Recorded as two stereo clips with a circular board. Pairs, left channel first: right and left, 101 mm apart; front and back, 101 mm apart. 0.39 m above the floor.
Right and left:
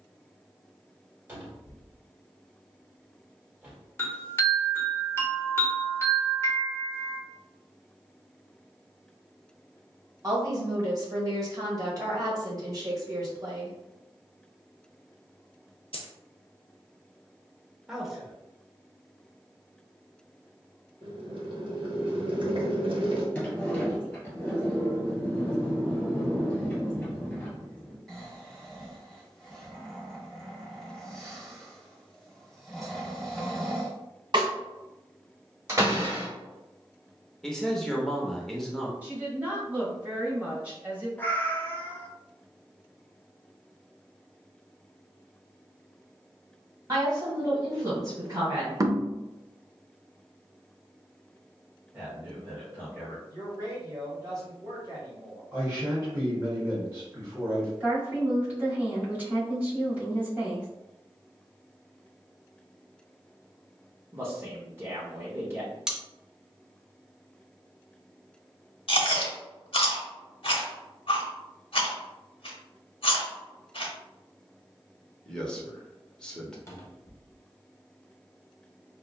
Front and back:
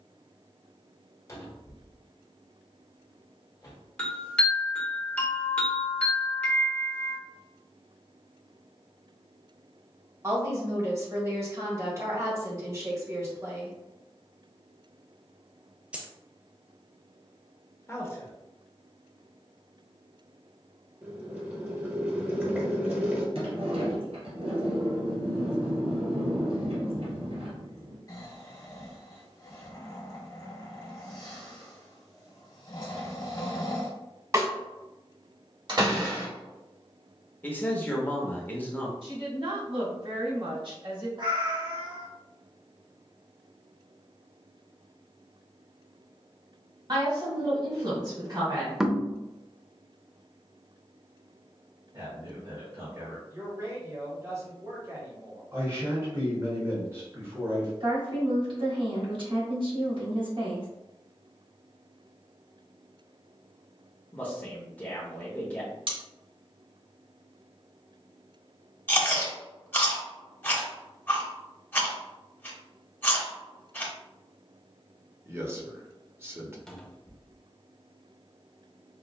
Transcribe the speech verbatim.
All these motives for Lear's conduct are absent in Shakespeare's play. Alpha. He says your mama is not. She did not look very much as if... I have some little influence with Conrad. That new head of Tom Everett. Your radio doesn't work anymore. I shan't be many minutes before I've... Garth removed the hand which had been shielding his face. Must same damn way they get. Yes, sir. Sit.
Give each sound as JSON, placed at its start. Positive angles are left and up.
{"t": 1.3, "sound": "a cupboard door", "azimuth_deg": 30, "distance_m": 1.4}
{"t": 4.0, "sound": "a chime", "azimuth_deg": -60, "distance_m": 1.0}
{"t": 10.2, "sound": "a woman speaking", "azimuth_deg": 125, "distance_m": 1.5}
{"t": 15.9, "sound": "a dropped coin", "azimuth_deg": -105, "distance_m": 0.7}
{"t": 17.9, "sound": "a man speaking", "azimuth_deg": 5, "distance_m": 0.9}
{"t": 21.0, "sound": "boiling", "azimuth_deg": 110, "distance_m": 1.0}
{"t": 23.4, "sound": "a sliding door", "azimuth_deg": -170, "distance_m": 1.5}
{"t": 28.1, "sound": "snoring", "azimuth_deg": -5, "distance_m": 0.9}
{"t": 34.3, "sound": "a snare drum", "azimuth_deg": 130, "distance_m": 1.4}
{"t": 35.7, "sound": "a door slam", "azimuth_deg": 145, "distance_m": 1.3}
{"t": 37.4, "sound": "a man speaking", "azimuth_deg": -15, "distance_m": 0.8}
{"t": 39.0, "sound": "a woman speaking", "azimuth_deg": 160, "distance_m": 1.9}
{"t": 41.2, "sound": "a cat meowing", "azimuth_deg": -155, "distance_m": 0.7}
{"t": 46.9, "sound": "a woman speaking", "azimuth_deg": 135, "distance_m": 1.8}
{"t": 48.8, "sound": "knocking", "azimuth_deg": 100, "distance_m": 0.5}
{"t": 51.9, "sound": "a man speaking", "azimuth_deg": 150, "distance_m": 1.7}
{"t": 53.3, "sound": "a man speaking", "azimuth_deg": 130, "distance_m": 1.6}
{"t": 55.5, "sound": "a man speaking", "azimuth_deg": 135, "distance_m": 2.0}
{"t": 57.8, "sound": "a woman speaking", "azimuth_deg": 160, "distance_m": 1.7}
{"t": 64.1, "sound": "a man speaking", "azimuth_deg": 55, "distance_m": 0.8}
{"t": 65.9, "sound": "cutlery clinking", "azimuth_deg": 170, "distance_m": 0.6}
{"t": 68.9, "sound": "chewing", "azimuth_deg": -70, "distance_m": 0.8}
{"t": 75.2, "sound": "a man speaking", "azimuth_deg": -165, "distance_m": 0.8}
{"t": 76.7, "sound": "a cupboard door", "azimuth_deg": -80, "distance_m": 0.7}